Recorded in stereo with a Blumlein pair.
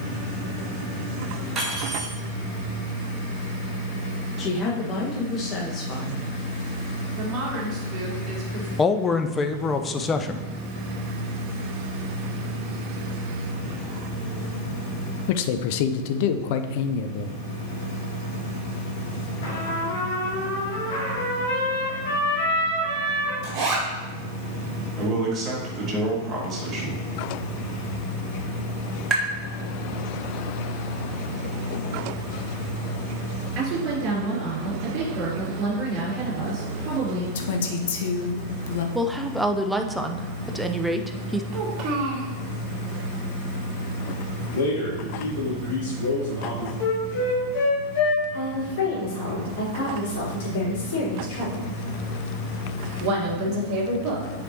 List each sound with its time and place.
1.6 s cutlery clinking: 20° right, 3.5 m
4.4 s a woman speaking: 25° left, 1.5 m
7.2 s a woman speaking: 30° right, 2.5 m
8.8 s a man speaking: 20° left, 0.6 m
15.3 s a man speaking: 50° left, 0.6 m
19.4 s a trumpet: 50° left, 2.5 m
23.4 s a zipper: 35° right, 2.5 m
25.0 s a man speaking: 25° right, 2 m
29.1 s tapping: 25° right, 1.5 m
33.5 s a woman speaking: 40° right, 3.5 m
37.4 s a woman speaking: 55° left, 0.9 m
39.0 s a woman speaking: 5° right, 0.6 m
41.5 s a child speaking: 30° right, 2 m
44.5 s a man speaking: 45° left, 3 m
46.8 s a flute: 40° left, 3 m
48.3 s a woman speaking: 50° left, 3.5 m
53.0 s a woman speaking: 35° right, 1.7 m